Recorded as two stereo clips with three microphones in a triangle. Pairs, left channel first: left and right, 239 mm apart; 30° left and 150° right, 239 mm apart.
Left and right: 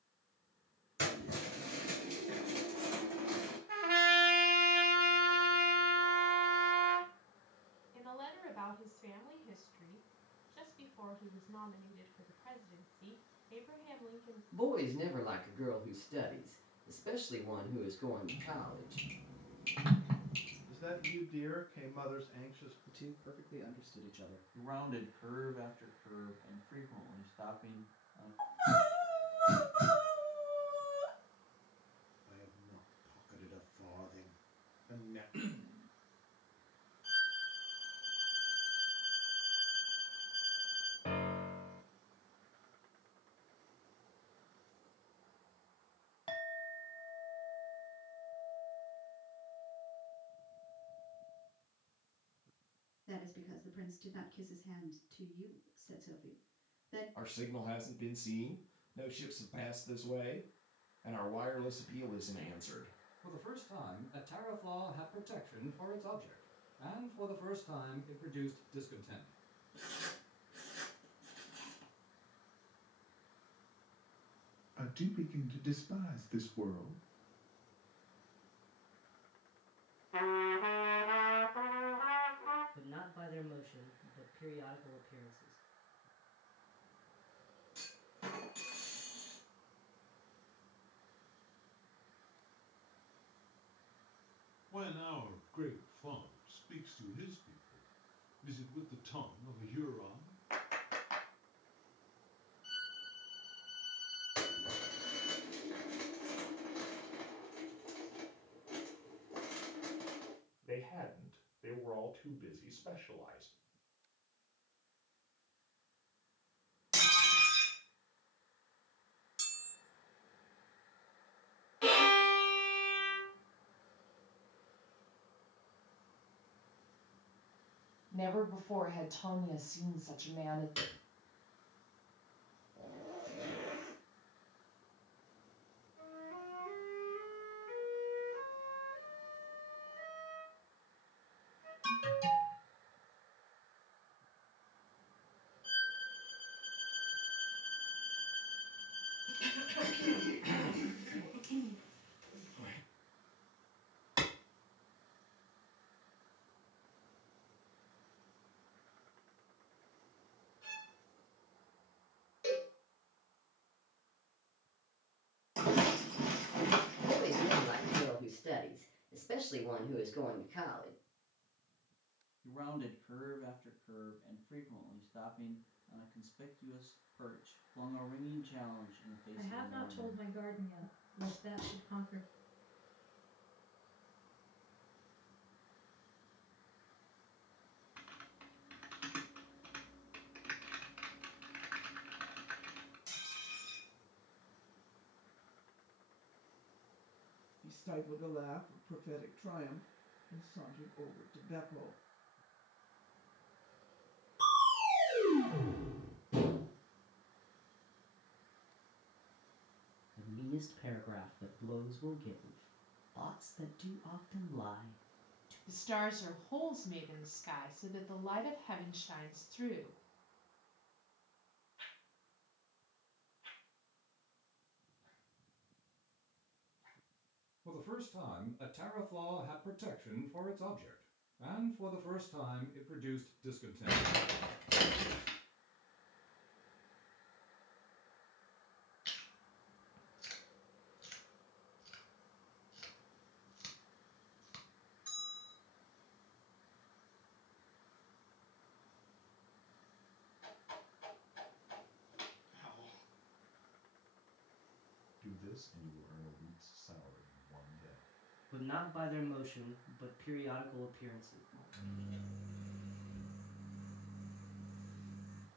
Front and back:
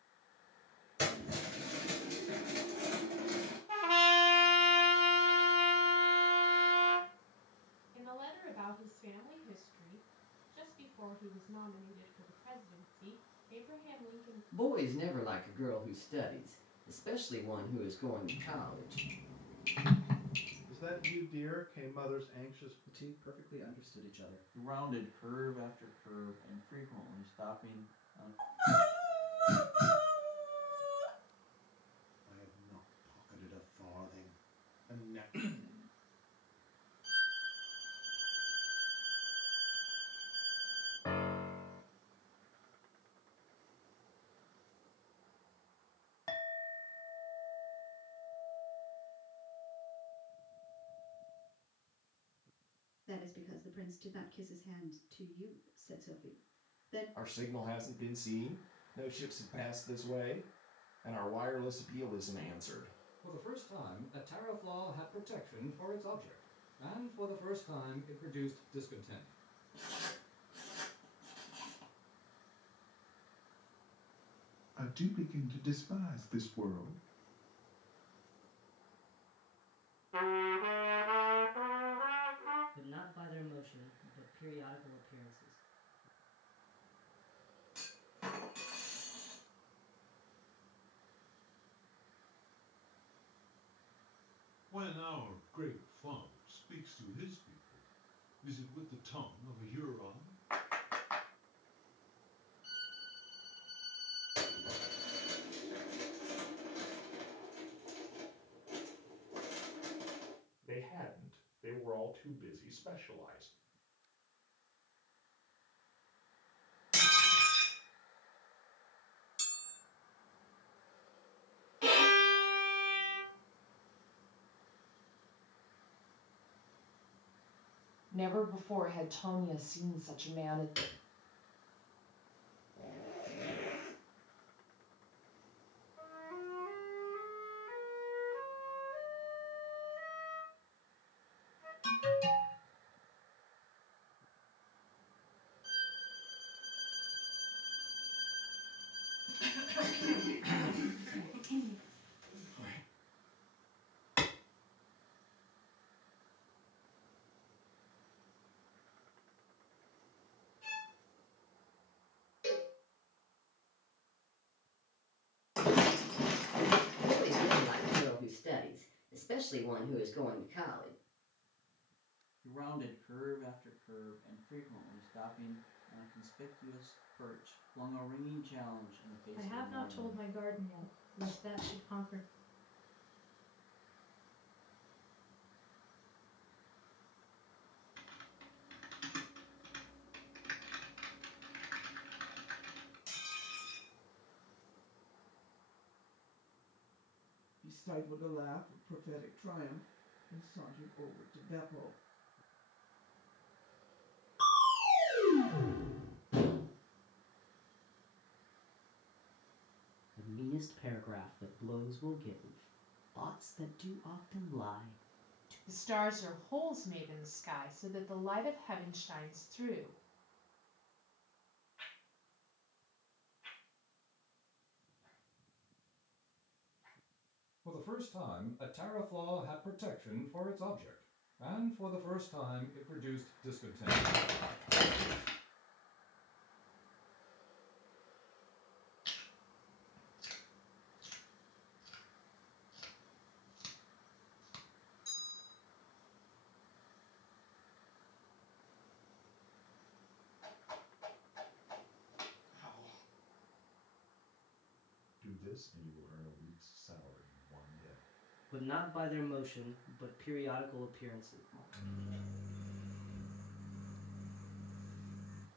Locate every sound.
1.0 s keys jangling: 115° right, 1.6 m; by 3.6 s 175° left, 1.1 m
3.7 s a trumpet: 100° right, 0.6 m
7.9 s a woman speaking: straight behind, 1.6 m
14.5 s a woman speaking: 25° right, 1.7 m
18.3 s dripping: 25° right, 1.4 m
20.7 s a man speaking: 65° left, 1.2 m
22.9 s a man speaking: 45° left, 2 m
24.5 s a man speaking: 150° right, 1.0 m
28.4 s crying: 165° left, 1.5 m
32.3 s a man speaking: 100° right, 1.3 m
35.3 s throat clearing: 95° right, 0.6 m
37.0 s a violin: 175° left, 1.6 m
41.0 s a piano: 85° left, 0.6 m
46.3 s a clink: 75° left, 0.6 m
53.1 s a woman speaking: 20° left, 2.5 m
57.1 s a man speaking: 80° left, 1.2 m
63.2 s a man speaking: 20° left, 2.5 m
69.7 s writing: 80° right, 1.4 m
74.8 s a man speaking: 85° right, 1.2 m
80.1 s a trumpet: 155° left, 0.6 m
82.8 s a man speaking: 170° left, 1.8 m
87.8 s a clunk: 65° right, 1.1 m
94.7 s a man speaking: 170° left, 1.2 m
100.5 s a clap: 105° left, 1.1 m
102.6 s a violin: straight ahead, 0.8 m
104.3 s keys jangling: 170° left, 0.9 m
110.7 s a man speaking: 165° right, 1.5 m
116.9 s dishes clattering: 155° right, 1.1 m
119.4 s a chime: straight ahead, 2.5 m
121.8 s a violin: 175° left, 1.5 m
128.1 s a woman speaking: 135° left, 1.2 m
130.8 s a piano: 35° left, 0.8 m
132.8 s a zipper: 20° right, 0.7 m
136.0 s a flute: 50° right, 1.1 m
141.8 s an alarm: 15° right, 1.9 m
145.6 s a violin: 105° right, 1.2 m
149.3 s throat clearing: 140° right, 1.1 m
154.2 s a clap: 40° right, 1.0 m
160.6 s a violin: 20° right, 2.5 m
162.4 s a cowbell: 15° left, 2.5 m
165.6 s a rattle: 55° right, 0.8 m
167.0 s a woman speaking: 25° left, 2 m
172.4 s a man speaking: 35° left, 2 m
179.4 s a woman speaking: 55° right, 1.4 m
181.2 s writing: 15° right, 2 m
188.0 s typing on a keyboard: 175° right, 0.6 m
193.1 s dishes clattering: 20° right, 1.3 m
197.6 s a woman speaking: 40° left, 1.7 m
204.4 s crushing: 40° left, 2 m
210.2 s a woman speaking: 60° left, 1.0 m
215.7 s a woman speaking: 145° left, 1.1 m
221.8 s a whoosh: 70° right, 1.0 m
227.7 s a man speaking: 40° right, 1.9 m
233.9 s crumpling: 45° right, 1.4 m
239.1 s chewing: 90° left, 0.8 m
245.1 s a bell: 5° left, 2.5 m
250.4 s a whoosh: 100° left, 0.7 m
255.2 s a man speaking: straight behind, 1.5 m
258.5 s a man speaking: 20° right, 2 m
261.5 s a microwave: 50° right, 1.4 m